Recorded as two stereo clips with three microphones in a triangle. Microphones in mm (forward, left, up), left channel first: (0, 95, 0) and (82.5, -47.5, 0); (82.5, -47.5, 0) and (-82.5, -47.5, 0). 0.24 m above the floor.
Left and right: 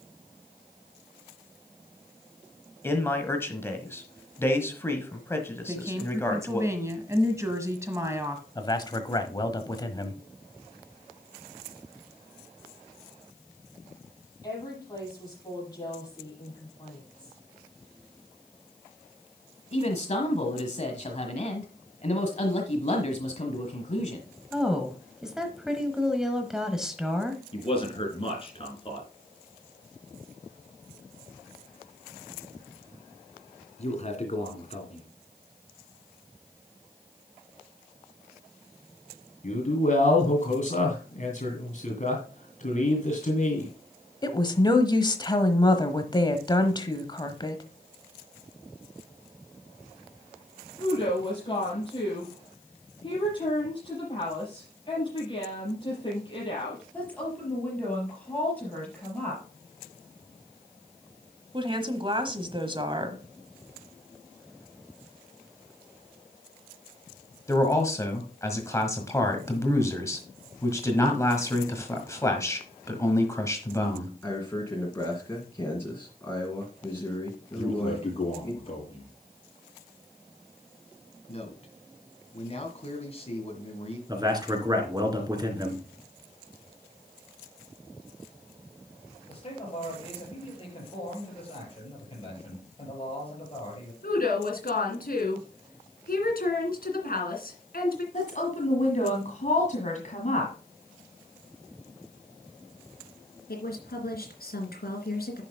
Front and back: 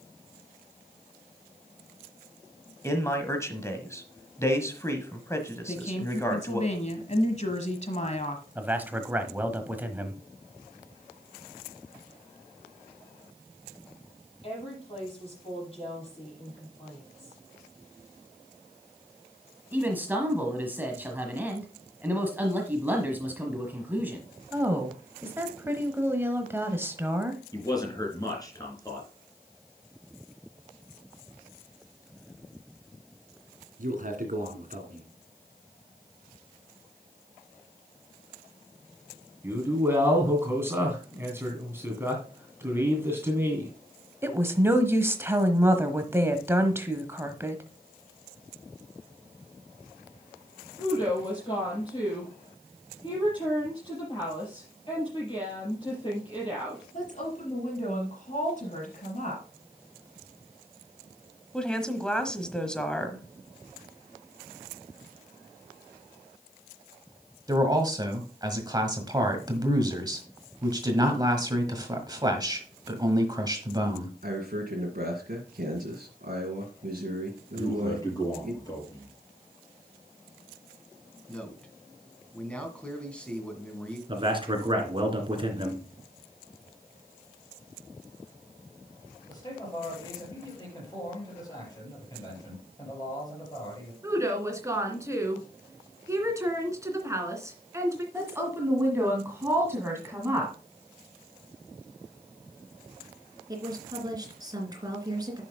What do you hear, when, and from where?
2.8 s a man speaking: 55° left, 1.2 m
5.7 s a woman speaking: 5° left, 1.3 m
8.6 s a man speaking: 115° left, 1.0 m
14.4 s a woman speaking: 50° left, 6.5 m
19.7 s a man speaking: 110° left, 1.2 m
24.5 s a woman speaking: 140° right, 1.0 m
27.5 s a man speaking: 65° left, 4 m
33.8 s a man speaking: 160° left, 2.5 m
39.4 s a man speaking: 110° left, 2.5 m
44.2 s a woman speaking: 125° left, 1.1 m
50.8 s a woman speaking: 60° left, 5 m
56.9 s a woman speaking: 40° left, 5 m
61.5 s a woman speaking: 80° right, 1.3 m
67.5 s a man speaking: 165° left, 1.6 m
74.2 s a man speaking: 165° right, 1.9 m
77.5 s a man speaking: 70° left, 6 m
81.3 s a man speaking: 80° left, 2.5 m
84.1 s a man speaking: 125° right, 2.5 m
89.3 s a man speaking: 65° left, 6.5 m
94.0 s a woman speaking: 110° left, 2.5 m
98.1 s a woman speaking: 110° left, 2 m
103.5 s a woman speaking: 115° left, 2.5 m